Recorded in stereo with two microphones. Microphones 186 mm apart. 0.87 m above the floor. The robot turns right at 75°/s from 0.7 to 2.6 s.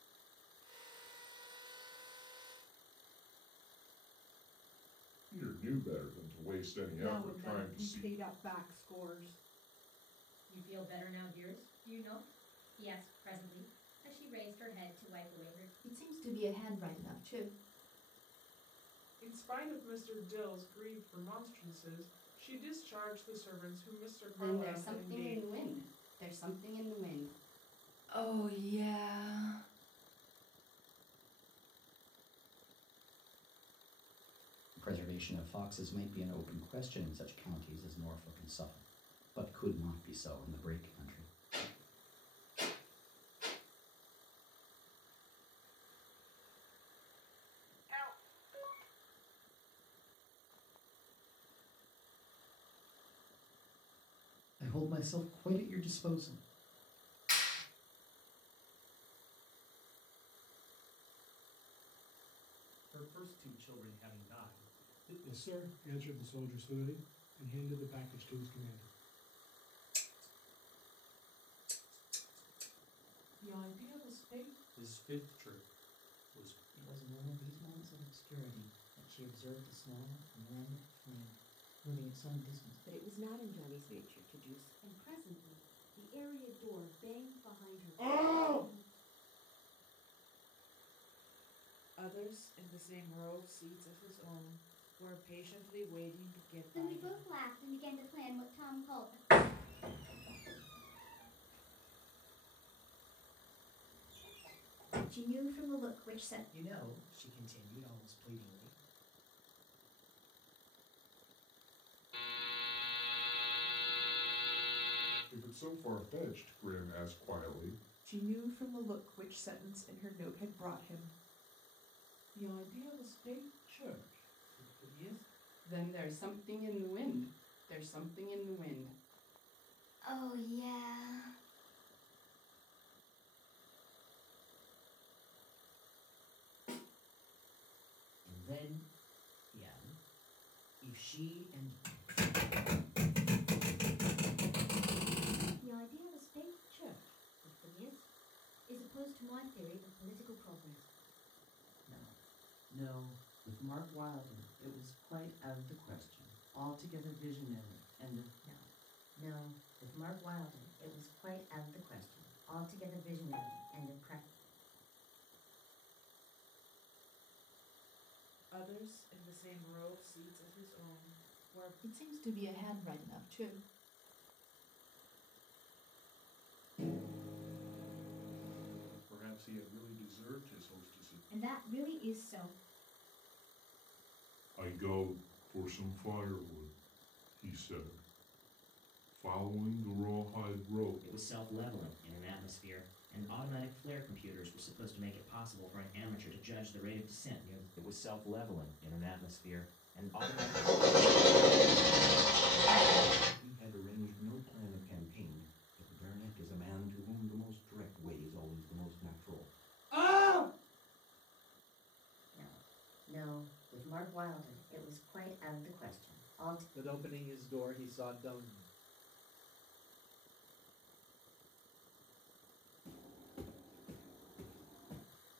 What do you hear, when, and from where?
5.3 s a man speaking: 65° right (ahead or behind), 1.1 m
7.0 s a woman speaking: 10° left (ahead or behind), 1.3 m
10.5 s a woman speaking: 60° right (ahead or behind), 0.8 m
15.8 s a woman speaking: 10° left (ahead or behind), 1.0 m
19.2 s a woman speaking: 15° right (ahead or behind), 1.4 m
24.4 s a woman speaking: 15° right (ahead or behind), 0.9 m
28.1 s a woman speaking: 55° right (ahead or behind), 1.4 m
34.8 s a man speaking: 25° left (ahead or behind), 0.6 m
41.5 s a whoosh: 40° right (ahead or behind), 0.9 m
47.9 s a man speaking: 25° right (ahead or behind), 0.5 m
54.6 s a man speaking: 10° left (ahead or behind), 0.6 m
57.3 s a clap: 45° right (ahead or behind), 1.4 m
62.9 s a man speaking: 70° right (ahead or behind), 1.1 m
65.2 s a man speaking: 55° left (ahead or behind), 0.9 m
69.9 s scissors: 30° right (ahead or behind), 1.0 m
73.4 s a woman speaking: 15° right (ahead or behind), 1.5 m
74.8 s a man speaking: 15° right (ahead or behind), 0.9 m
76.7 s a man speaking: 20° left (ahead or behind), 0.8 m
82.9 s a woman speaking: 40° right (ahead or behind), 0.7 m
84.8 s a woman speaking: 25° left (ahead or behind), 0.7 m
88.0 s a scream: 25° right (ahead or behind), 1.0 m
92.0 s a woman speaking: 50° left (ahead or behind), 0.5 m
96.7 s a woman speaking: 25° left (ahead or behind), 0.9 m
99.3 s a door slam: 60° right (ahead or behind), 1.0 m
105.1 s a woman speaking: centre (ahead or behind), 1.5 m
106.5 s a man speaking: centre (ahead or behind), 1.7 m
112.1 s a buzzer: 25° right (ahead or behind), 1.3 m
115.3 s a man speaking: 35° left (ahead or behind), 0.8 m
118.0 s a woman speaking: 15° right (ahead or behind), 0.6 m
122.3 s a woman speaking: 35° left (ahead or behind), 1.1 m
125.7 s a woman speaking: 25° right (ahead or behind), 1.1 m
130.0 s a woman speaking: 20° left (ahead or behind), 0.8 m
136.7 s a snare drum: 40° left (ahead or behind), 0.7 m
138.2 s a man speaking: 20° right (ahead or behind), 1.0 m
141.8 s a zipper: 25° right (ahead or behind), 1.6 m
145.6 s a woman speaking: 60° right (ahead or behind), 1.7 m
151.9 s a woman speaking: 55° right (ahead or behind), 1.6 m
158.4 s a woman speaking: 5° left (ahead or behind), 1.1 m
163.3 s a piano: 15° left (ahead or behind), 1.2 m
168.5 s a woman speaking: 65° left (ahead or behind), 0.7 m
171.8 s a woman speaking: 40° right (ahead or behind), 0.6 m
176.8 s a microwave: 30° right (ahead or behind), 0.6 m
179.1 s a man speaking: 5° right (ahead or behind), 0.6 m
181.3 s a woman speaking: 35° right (ahead or behind), 1.1 m
184.6 s a man speaking: 60° right (ahead or behind), 0.7 m
191.0 s a man speaking: 55° right (ahead or behind), 1.4 m
197.8 s a man speaking: centre (ahead or behind), 0.9 m
200.2 s a drill: 5° right (ahead or behind), 1.6 m
203.4 s a man speaking: 30° right (ahead or behind), 1.3 m
209.9 s a scream: 55° right (ahead or behind), 1.6 m
212.3 s a woman speaking: 20° right (ahead or behind), 1.0 m
216.7 s a man speaking: 35° right (ahead or behind), 1.2 m
222.8 s footsteps: 40° right (ahead or behind), 1.1 m; by 225.0 s 10° right (ahead or behind), 1.5 m